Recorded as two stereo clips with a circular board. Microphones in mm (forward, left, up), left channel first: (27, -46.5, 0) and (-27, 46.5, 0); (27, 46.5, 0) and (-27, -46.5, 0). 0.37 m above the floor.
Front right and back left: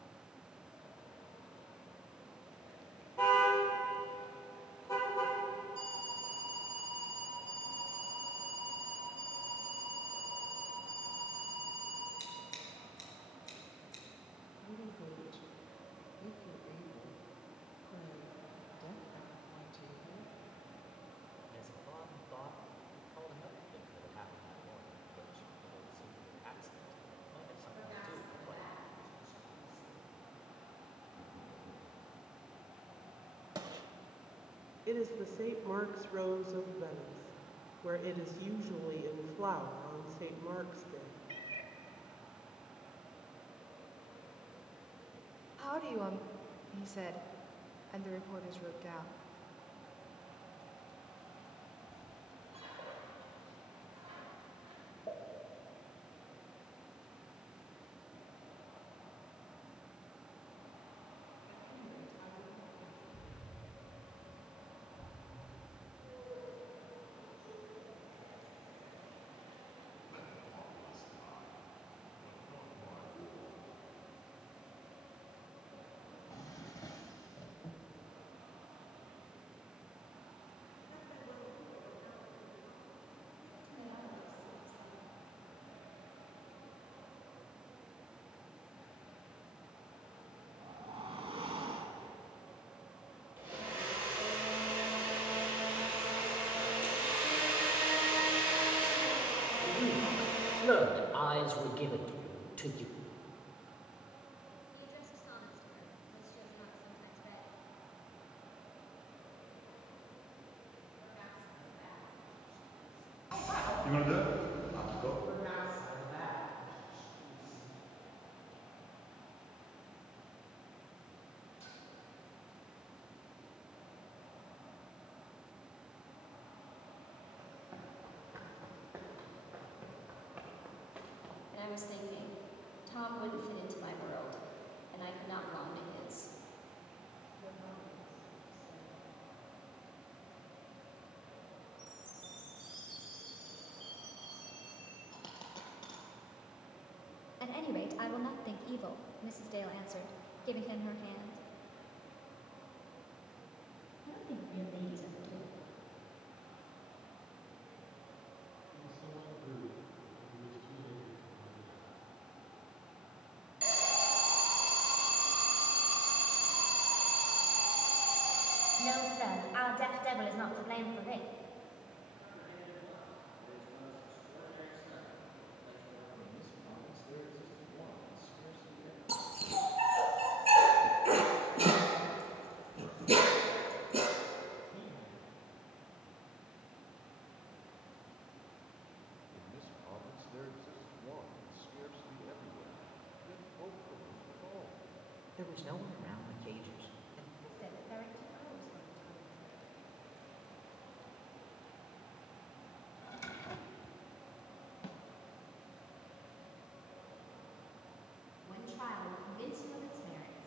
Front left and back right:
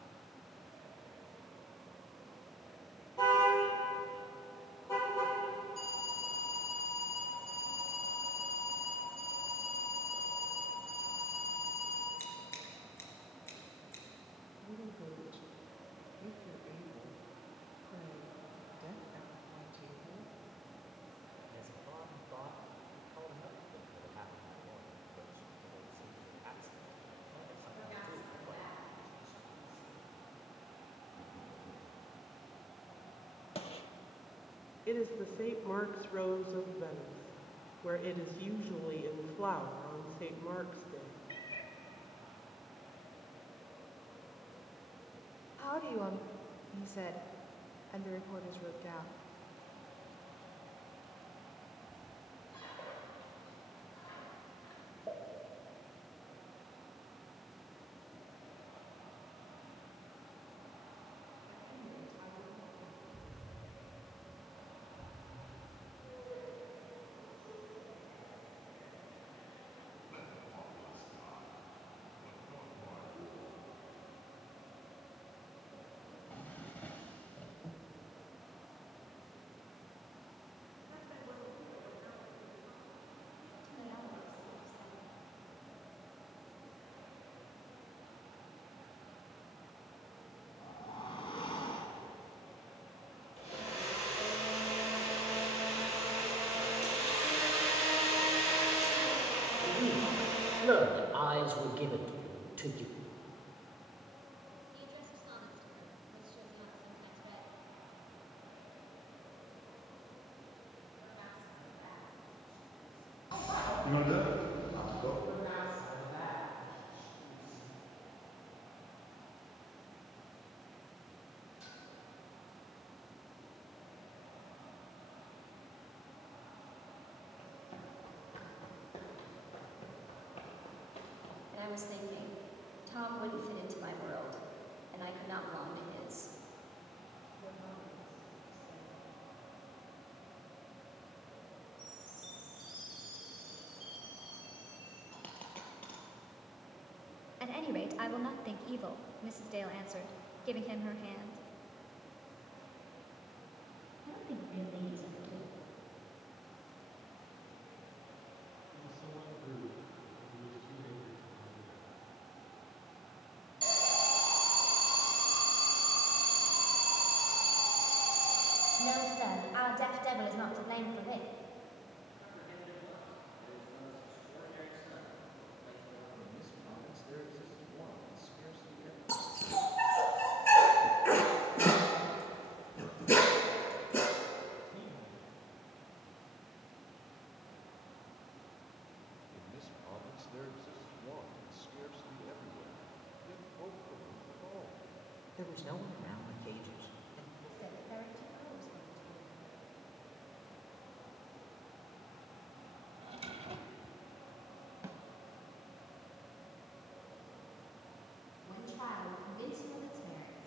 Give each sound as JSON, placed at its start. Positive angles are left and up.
{"t": 3.2, "sound": "a car horn", "azimuth_deg": 10, "distance_m": 5.5}
{"t": 5.8, "sound": "an alarm", "azimuth_deg": -25, "distance_m": 4.0}
{"t": 12.2, "sound": "scissors", "azimuth_deg": -5, "distance_m": 3.0}
{"t": 14.6, "sound": "a woman speaking", "azimuth_deg": -50, "distance_m": 1.2}
{"t": 21.5, "sound": "a man speaking", "azimuth_deg": -130, "distance_m": 1.4}
{"t": 27.7, "sound": "a woman speaking", "azimuth_deg": 65, "distance_m": 6.5}
{"t": 31.2, "sound": "knocking", "azimuth_deg": 115, "distance_m": 5.0}
{"t": 33.5, "sound": "a gunshot", "azimuth_deg": 75, "distance_m": 0.6}
{"t": 34.9, "sound": "a woman speaking", "azimuth_deg": 115, "distance_m": 0.9}
{"t": 41.3, "sound": "a cat meowing", "azimuth_deg": 100, "distance_m": 0.7}
{"t": 45.6, "sound": "a woman speaking", "azimuth_deg": 35, "distance_m": 0.8}
{"t": 51.9, "sound": "a squeak", "azimuth_deg": 105, "distance_m": 5.0}
{"t": 55.1, "sound": "a pop", "azimuth_deg": -30, "distance_m": 5.0}
{"t": 61.5, "sound": "a woman speaking", "azimuth_deg": -70, "distance_m": 3.5}
{"t": 63.1, "sound": "an explosion", "azimuth_deg": -40, "distance_m": 1.6}
{"t": 66.0, "sound": "laughter", "azimuth_deg": 105, "distance_m": 5.5}
{"t": 69.9, "sound": "a man speaking", "azimuth_deg": -15, "distance_m": 4.0}
{"t": 76.1, "sound": "a drawer", "azimuth_deg": -10, "distance_m": 1.1}
{"t": 80.8, "sound": "a woman speaking", "azimuth_deg": -50, "distance_m": 4.5}
{"t": 83.6, "sound": "a woman speaking", "azimuth_deg": 105, "distance_m": 3.0}
{"t": 90.5, "sound": "a whoosh", "azimuth_deg": 95, "distance_m": 1.3}
{"t": 93.4, "sound": "a blender", "azimuth_deg": 45, "distance_m": 5.5}
{"t": 99.6, "sound": "a man speaking", "azimuth_deg": -95, "distance_m": 1.5}
{"t": 104.7, "sound": "a woman speaking", "azimuth_deg": -105, "distance_m": 1.9}
{"t": 111.0, "sound": "a woman speaking", "azimuth_deg": 20, "distance_m": 6.5}
{"t": 113.3, "sound": "a bicycle bell", "azimuth_deg": 20, "distance_m": 3.0}
{"t": 115.2, "sound": "a woman speaking", "azimuth_deg": 25, "distance_m": 5.0}
{"t": 121.6, "sound": "dishes clattering", "azimuth_deg": -35, "distance_m": 6.0}
{"t": 127.4, "sound": "running footsteps", "azimuth_deg": 55, "distance_m": 5.0}
{"t": 131.5, "sound": "a woman speaking", "azimuth_deg": -60, "distance_m": 2.5}
{"t": 137.2, "sound": "a woman speaking", "azimuth_deg": 80, "distance_m": 7.0}
{"t": 141.8, "sound": "a chime", "azimuth_deg": 20, "distance_m": 6.5}
{"t": 145.1, "sound": "a dropped coin", "azimuth_deg": -15, "distance_m": 2.0}
{"t": 147.4, "sound": "a woman speaking", "azimuth_deg": -40, "distance_m": 1.1}
{"t": 154.1, "sound": "a woman speaking", "azimuth_deg": -45, "distance_m": 3.5}
{"t": 158.7, "sound": "a man speaking", "azimuth_deg": 105, "distance_m": 2.5}
{"t": 163.6, "sound": "an alarm", "azimuth_deg": 45, "distance_m": 3.0}
{"t": 168.8, "sound": "a woman speaking", "azimuth_deg": 10, "distance_m": 1.9}
{"t": 172.1, "sound": "a man speaking", "azimuth_deg": 95, "distance_m": 4.0}
{"t": 176.2, "sound": "a man speaking", "azimuth_deg": -35, "distance_m": 4.0}
{"t": 179.1, "sound": "a dog barking", "azimuth_deg": 125, "distance_m": 2.5}
{"t": 184.7, "sound": "a man speaking", "azimuth_deg": -85, "distance_m": 2.5}
{"t": 189.3, "sound": "a man speaking", "azimuth_deg": 160, "distance_m": 1.0}
{"t": 195.4, "sound": "a man speaking", "azimuth_deg": 80, "distance_m": 1.2}
{"t": 197.3, "sound": "a woman speaking", "azimuth_deg": 10, "distance_m": 2.0}
{"t": 203.0, "sound": "a drawer", "azimuth_deg": -115, "distance_m": 1.0}
{"t": 204.8, "sound": "a snare drum", "azimuth_deg": -60, "distance_m": 1.0}
{"t": 208.5, "sound": "a woman speaking", "azimuth_deg": 5, "distance_m": 3.0}